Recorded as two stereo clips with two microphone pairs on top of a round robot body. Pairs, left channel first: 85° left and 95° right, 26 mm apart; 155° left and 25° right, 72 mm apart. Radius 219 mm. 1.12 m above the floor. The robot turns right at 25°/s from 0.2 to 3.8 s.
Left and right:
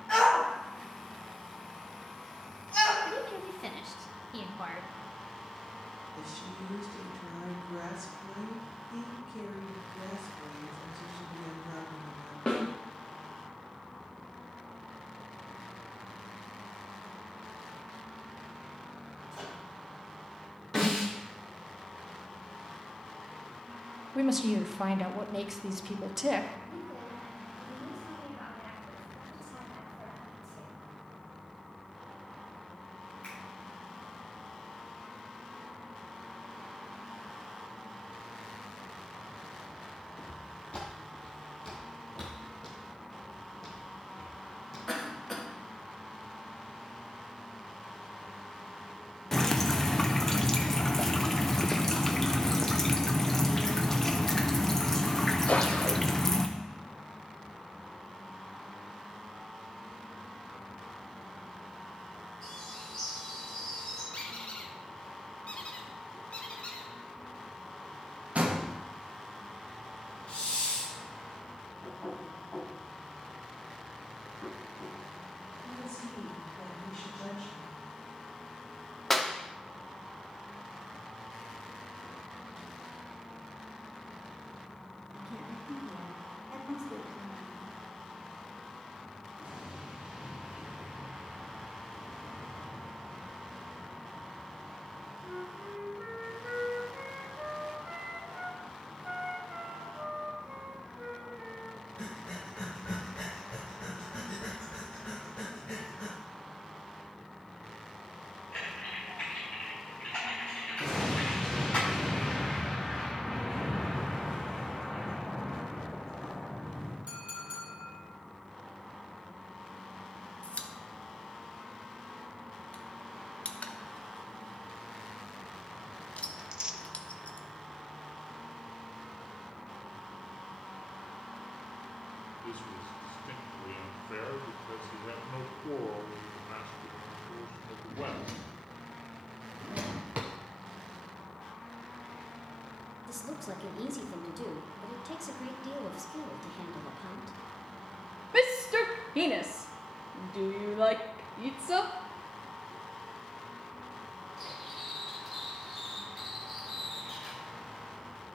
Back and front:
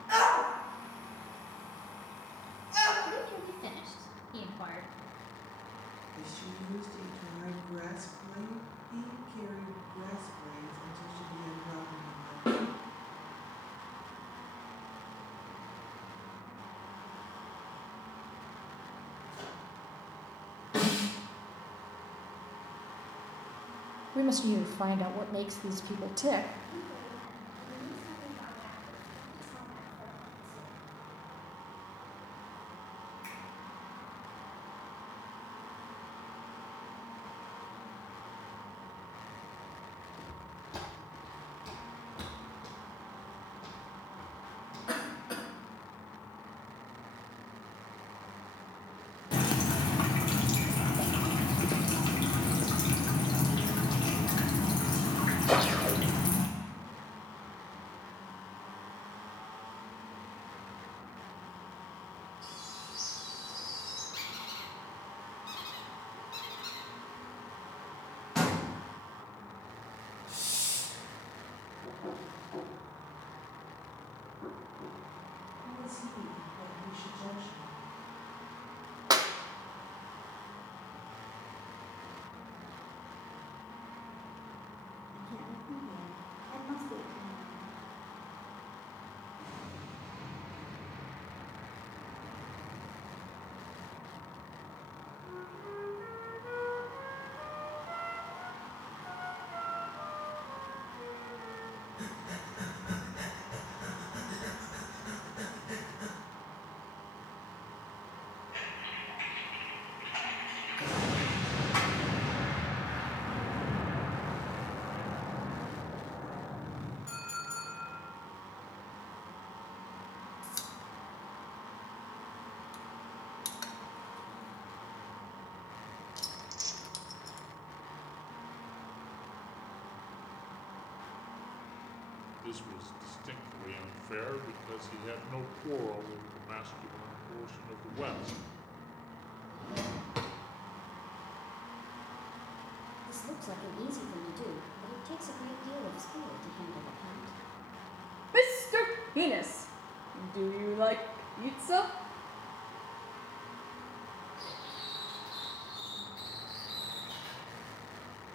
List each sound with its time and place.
0.1 s a shout: 35° left, 5.5 m; by 3.0 s 105° left, 5.5 m
3.0 s a woman speaking: 155° left, 1.2 m; by 4.9 s 175° left, 1.2 m
6.1 s a woman speaking: straight behind, 3.5 m
12.5 s a snare drum: 145° left, 2.5 m
19.3 s a microwave: 175° right, 3.5 m
20.7 s a snare drum: 165° left, 5.5 m
24.1 s a woman speaking: 20° right, 1.1 m
26.7 s a woman speaking: 175° left, 4.5 m
33.2 s a finger snap: 120° left, 4.5 m
40.2 s footsteps: 110° left, 1.8 m; by 44.8 s 175° left, 3.5 m
44.9 s a cough: 170° left, 3 m
49.3 s dripping: 160° left, 0.6 m
55.5 s a whoosh: 75° left, 1.3 m
62.4 s a bird: 160° left, 5 m
64.1 s a squeak: 125° left, 0.6 m
68.3 s a door slam: 120° right, 1.2 m
70.3 s a hiss: 120° left, 3.5 m
71.8 s knocking: 155° left, 5.5 m
75.6 s a woman speaking: 150° left, 4.5 m
79.1 s a clap: straight ahead, 0.9 m
85.1 s a woman speaking: 160° right, 3 m
89.4 s an explosion: 120° right, 3.5 m
95.2 s a flute: 135° right, 3 m
102.0 s breathing: 115° left, 1.1 m
108.5 s typing on a keyboard: 130° left, 4.5 m
110.8 s an explosion: 165° left, 4 m
117.1 s a clink: 130° right, 3 m
120.4 s a pop: 115° left, 0.8 m
126.4 s tearing paper: 45° right, 0.8 m
132.4 s a man speaking: 65° left, 0.9 m
137.9 s a drawer: 110° right, 0.8 m
143.1 s a woman speaking: straight behind, 1.4 m
148.3 s a shout: 50° right, 0.6 m
154.4 s cutlery clinking: 175° left, 1.4 m